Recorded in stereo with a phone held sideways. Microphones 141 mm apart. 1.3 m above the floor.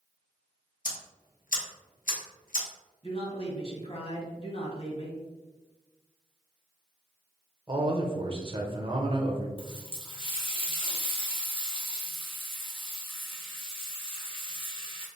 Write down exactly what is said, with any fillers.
Do not leave me, she cried. Do not leave me. All other forces have phenomena of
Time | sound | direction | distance
0.8 | ticking | 70° left (ahead or behind) | 0.8 m
3.0 | a man speaking | 45° left (ahead or behind) | 1.1 m
7.7 | a man speaking | 40° right (ahead or behind) | 0.7 m
9.6 | a running tap | 35° left (ahead or behind) | 0.7 m